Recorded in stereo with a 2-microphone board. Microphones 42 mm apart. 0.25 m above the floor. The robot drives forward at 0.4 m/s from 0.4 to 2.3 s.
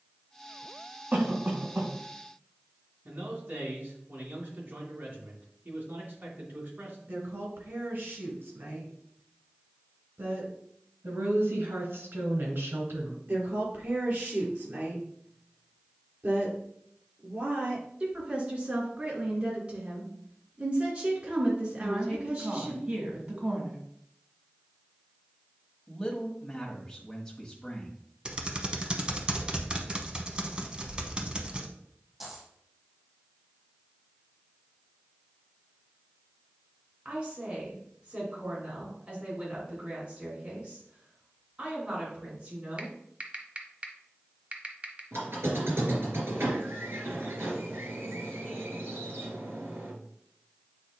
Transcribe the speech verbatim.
In those days, when a youngster joined a regiment, he was not expected to express it. They're called parachutes, mate. But The rosy hearthstone and sheltered they're called parachutes, mate. But why She professed herself greatly indebted to him, and said she had come at this You will hour take the because she car should. here at the corner. Little matters whence we sprang. "I say," said Coronel, as they went up the grand staircase, "I am not a prince, you know."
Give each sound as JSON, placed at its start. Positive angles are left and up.
{"t": 1.1, "sound": "a cough", "side_deg": -40, "distance_m": 1.9}
{"t": 3.0, "sound": "a man speaking", "side_deg": -45, "distance_m": 2.5}
{"t": 7.1, "sound": "a woman speaking", "side_deg": -55, "distance_m": 2.5}
{"t": 11.0, "sound": "a woman speaking", "side_deg": -60, "distance_m": 2.5}
{"t": 13.3, "sound": "a woman speaking", "side_deg": -45, "distance_m": 4.0}
{"t": 18.0, "sound": "a woman speaking", "side_deg": -30, "distance_m": 2.5}
{"t": 21.8, "sound": "a woman speaking", "side_deg": -25, "distance_m": 2.5}
{"t": 25.9, "sound": "a man speaking", "side_deg": 15, "distance_m": 1.2}
{"t": 28.2, "sound": "typing on a keyboard", "side_deg": -25, "distance_m": 0.9}
{"t": 32.2, "sound": "a dropped coin", "side_deg": -5, "distance_m": 1.9}
{"t": 37.0, "sound": "a woman speaking", "side_deg": -25, "distance_m": 3.0}
{"t": 42.8, "sound": "typing on a keyboard", "side_deg": -30, "distance_m": 1.1}
{"t": 45.1, "sound": "a squeak", "side_deg": -70, "distance_m": 3.0}